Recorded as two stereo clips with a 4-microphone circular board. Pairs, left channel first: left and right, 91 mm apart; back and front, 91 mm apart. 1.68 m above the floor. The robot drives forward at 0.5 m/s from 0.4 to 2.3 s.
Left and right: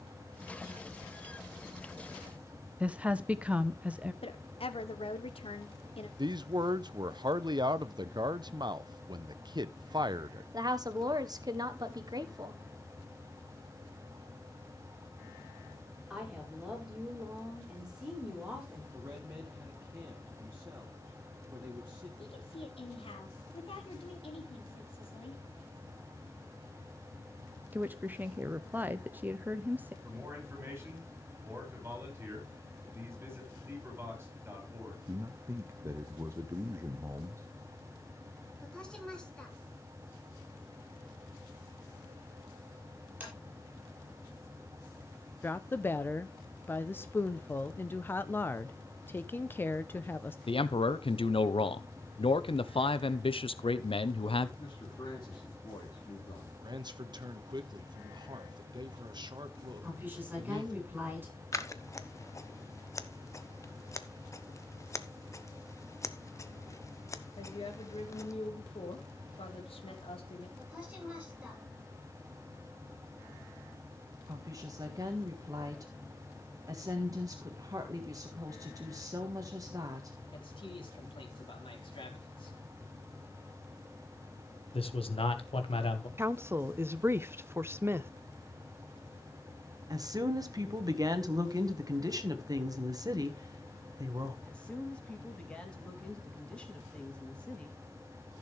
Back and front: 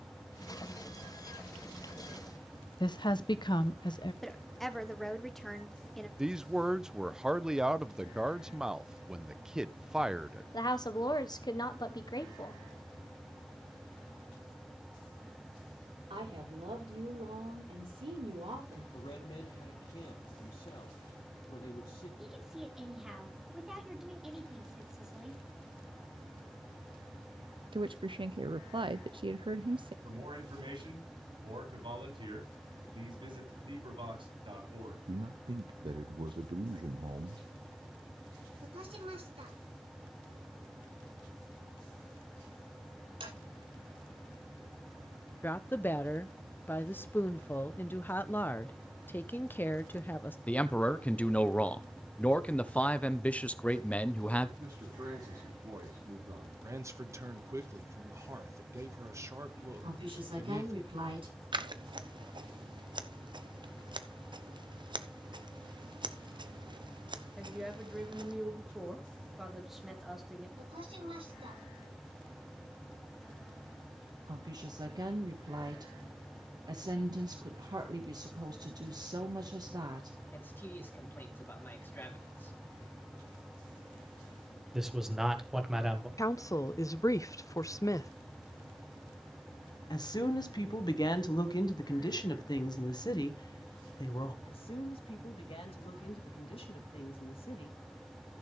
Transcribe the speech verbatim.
This has become as ever. Ever the road returned in a... These words were hardly out of the guard's mouth when the kid fired it. The House of Lords could not but be grateful. I have loved you long and seen you often. The red men had kin themselves, where they would see. You can see it anyhow. Without her doing anything, sweet Cicely. To which Grushenka replied that she had heard him say. For more information or to volunteer, please visit beaverbox dot org. Do not think that it was a delusion, Holmes. Drop the batter by the spoonful into hot lard, taking care to have a... The Emperor can do no wrong, nor can the five ambitious great men who have... Mister Francis's voice moved on. Ransford turned quickly from the hearth that gave her a sharp look. Confucius again replied. Have you ever driven a mule before? Father Smith asked him. Confucius again replied, a sentence could hardly be supposed to do so much as that. That's tedious complaints about my extravagance. This was not what Madame... Council is briefed for Smith. As soon as people began to look into the condition of things in the city, they were... As soon as people began to look into the condition of things in the city,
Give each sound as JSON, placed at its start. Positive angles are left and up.
{"t": 2.8, "sound": "a woman speaking", "azimuth_deg": -165, "distance_m": 0.8}
{"t": 4.2, "sound": "a woman speaking", "azimuth_deg": 95, "distance_m": 1.2}
{"t": 6.2, "sound": "a man speaking", "azimuth_deg": -80, "distance_m": 0.7}
{"t": 10.5, "sound": "a woman speaking", "azimuth_deg": -135, "distance_m": 1.3}
{"t": 16.1, "sound": "a woman speaking", "azimuth_deg": -10, "distance_m": 5.5}
{"t": 18.9, "sound": "a man speaking", "azimuth_deg": -155, "distance_m": 2.5}
{"t": 22.2, "sound": "a woman speaking", "azimuth_deg": 85, "distance_m": 4.0}
{"t": 27.7, "sound": "a woman speaking", "azimuth_deg": -20, "distance_m": 0.6}
{"t": 30.0, "sound": "a man speaking", "azimuth_deg": -25, "distance_m": 5.5}
{"t": 35.1, "sound": "a man speaking", "azimuth_deg": -30, "distance_m": 0.8}
{"t": 38.6, "sound": "a woman speaking", "azimuth_deg": 10, "distance_m": 3.5}
{"t": 43.2, "sound": "tapping", "azimuth_deg": -15, "distance_m": 7.0}
{"t": 45.4, "sound": "a woman speaking", "azimuth_deg": 130, "distance_m": 0.6}
{"t": 50.5, "sound": "a man speaking", "azimuth_deg": 105, "distance_m": 0.9}
{"t": 54.6, "sound": "a man speaking", "azimuth_deg": 45, "distance_m": 3.0}
{"t": 56.6, "sound": "a man speaking", "azimuth_deg": -55, "distance_m": 1.4}
{"t": 59.8, "sound": "a woman speaking", "azimuth_deg": -20, "distance_m": 8.0}
{"t": 61.5, "sound": "scissors", "azimuth_deg": 35, "distance_m": 0.9}
{"t": 67.4, "sound": "a woman speaking", "azimuth_deg": 85, "distance_m": 2.5}
{"t": 70.6, "sound": "a woman speaking", "azimuth_deg": -10, "distance_m": 9.5}
{"t": 74.3, "sound": "a woman speaking", "azimuth_deg": -40, "distance_m": 1.6}
{"t": 80.3, "sound": "a man speaking", "azimuth_deg": 110, "distance_m": 4.0}
{"t": 84.7, "sound": "a man speaking", "azimuth_deg": 85, "distance_m": 1.9}
{"t": 86.2, "sound": "a woman speaking", "azimuth_deg": -145, "distance_m": 0.7}
{"t": 89.9, "sound": "a woman speaking", "azimuth_deg": -140, "distance_m": 1.6}
{"t": 94.5, "sound": "a woman speaking", "azimuth_deg": 170, "distance_m": 3.0}